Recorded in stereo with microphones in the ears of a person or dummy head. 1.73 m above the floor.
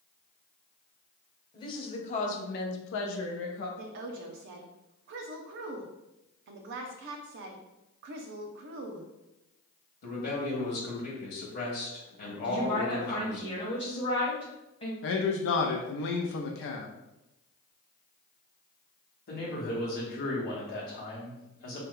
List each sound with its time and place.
1.5 s a woman speaking: 25° left (ahead or behind), 0.9 m; by 3.7 s 65° left (ahead or behind), 0.6 m
3.8 s a woman speaking: 60° right (ahead or behind), 0.5 m
10.0 s a man speaking: 55° left (ahead or behind), 1.0 m
12.4 s a woman speaking: 35° left (ahead or behind), 1.2 m
15.0 s a man speaking: 65° left (ahead or behind), 0.6 m
19.3 s a man speaking: 55° left (ahead or behind), 1.0 m